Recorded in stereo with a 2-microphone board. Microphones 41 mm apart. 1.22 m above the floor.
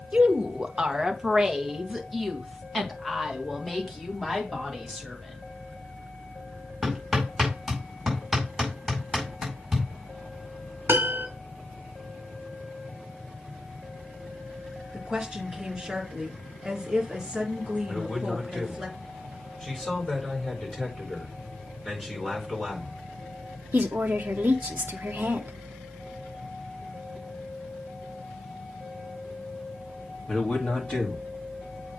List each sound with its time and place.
0.1 s a woman speaking: 30° right (ahead or behind), 0.9 m; by 5.4 s 10° left (ahead or behind), 4 m
6.8 s hammering: centre (ahead or behind), 4.5 m
10.9 s a piano: 80° right, 1.5 m
14.9 s a woman speaking: 20° right (ahead or behind), 3.5 m
17.9 s a man speaking: 10° left (ahead or behind), 4.5 m
23.7 s a woman speaking: 50° right (ahead or behind), 0.6 m
30.3 s a man speaking: 20° left (ahead or behind), 2 m